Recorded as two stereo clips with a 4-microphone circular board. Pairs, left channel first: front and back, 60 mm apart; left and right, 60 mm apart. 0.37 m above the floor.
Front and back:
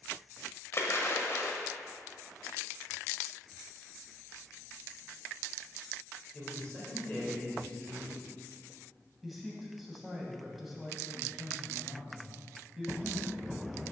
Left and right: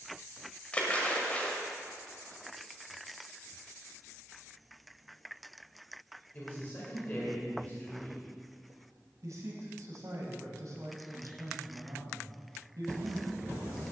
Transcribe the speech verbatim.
It was the second day in his retreat. He seeks society but dislikes the return to monotony. He is lonely.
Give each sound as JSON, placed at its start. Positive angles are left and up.
{"t": 0.7, "sound": "a splash", "azimuth_deg": 30, "distance_m": 1.1}
{"t": 6.3, "sound": "a man speaking", "azimuth_deg": 55, "distance_m": 1.6}
{"t": 9.2, "sound": "a man speaking", "azimuth_deg": -90, "distance_m": 1.9}